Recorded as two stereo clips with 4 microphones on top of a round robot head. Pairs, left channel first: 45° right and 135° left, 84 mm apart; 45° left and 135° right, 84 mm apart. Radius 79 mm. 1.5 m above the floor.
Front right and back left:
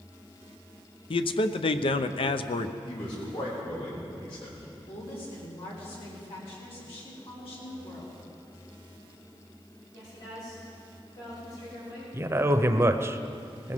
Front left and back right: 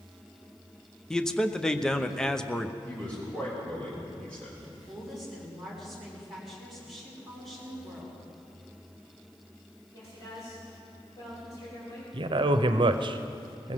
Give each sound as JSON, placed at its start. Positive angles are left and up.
{"t": 1.1, "sound": "a man speaking", "azimuth_deg": -35, "distance_m": 0.7}
{"t": 2.8, "sound": "a man speaking", "azimuth_deg": -30, "distance_m": 6.0}
{"t": 4.6, "sound": "a woman speaking", "azimuth_deg": -45, "distance_m": 5.0}
{"t": 9.9, "sound": "a woman speaking", "azimuth_deg": -5, "distance_m": 5.5}
{"t": 12.1, "sound": "a man speaking", "azimuth_deg": -165, "distance_m": 0.7}